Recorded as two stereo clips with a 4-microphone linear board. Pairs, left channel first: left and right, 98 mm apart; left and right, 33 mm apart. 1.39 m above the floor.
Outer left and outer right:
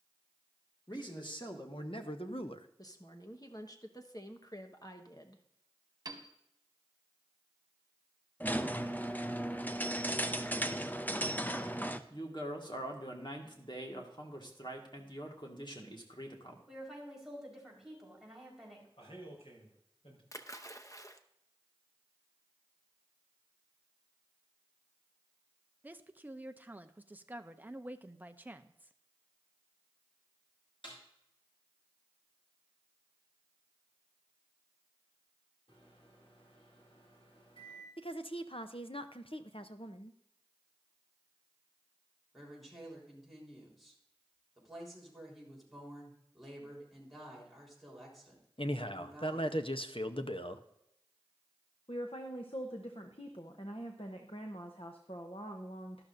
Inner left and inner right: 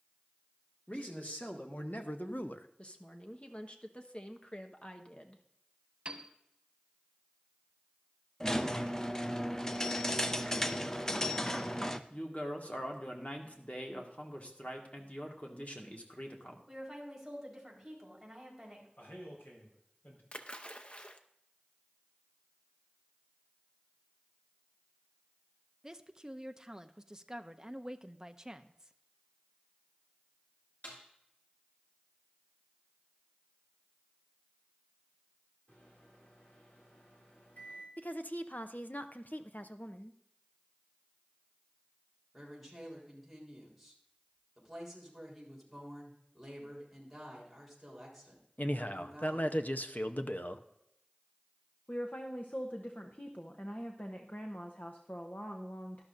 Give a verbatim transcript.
Reason is seldom or never the ruler. This morning he lunched at the same crib I did. You girls are on your ninth day of hunger strike and your condition is critical. We were finally sold to different people and I have been... A hail came and... This peculiar talent was discovered and awakened by chance. Because a tea party is not complete without a woman. Reverend Shaler continues. The places where he was born, labored, and died are still extant. Anyhow, that letter just filled the bill. We were finally sold to different people, and I have been at Grandma's house for a long, long time.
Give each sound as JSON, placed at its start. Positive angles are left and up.
{"t": 0.9, "sound": "a man speaking", "side_deg": 50, "distance_m": 2.0}
{"t": 2.8, "sound": "a woman speaking", "side_deg": 40, "distance_m": 1.2}
{"t": 6.0, "sound": "a piano", "side_deg": -40, "distance_m": 1.1}
{"t": 8.4, "sound": "a squeak", "side_deg": 20, "distance_m": 0.5}
{"t": 12.1, "sound": "a woman speaking", "side_deg": 50, "distance_m": 1.7}
{"t": 16.7, "sound": "a woman speaking", "side_deg": -5, "distance_m": 4.5}
{"t": 19.0, "sound": "a man speaking", "side_deg": 85, "distance_m": 4.5}
{"t": 20.3, "sound": "a splash", "side_deg": 35, "distance_m": 0.7}
{"t": 25.8, "sound": "a woman speaking", "side_deg": -20, "distance_m": 0.6}
{"t": 30.8, "sound": "a snare drum", "side_deg": 65, "distance_m": 6.0}
{"t": 35.7, "sound": "a microwave", "side_deg": 65, "distance_m": 3.5}
{"t": 38.0, "sound": "a woman speaking", "side_deg": 70, "distance_m": 0.7}
{"t": 42.3, "sound": "a woman speaking", "side_deg": 0, "distance_m": 4.0}
{"t": 48.6, "sound": "a man speaking", "side_deg": 65, "distance_m": 0.7}
{"t": 51.9, "sound": "a woman speaking", "side_deg": 70, "distance_m": 0.8}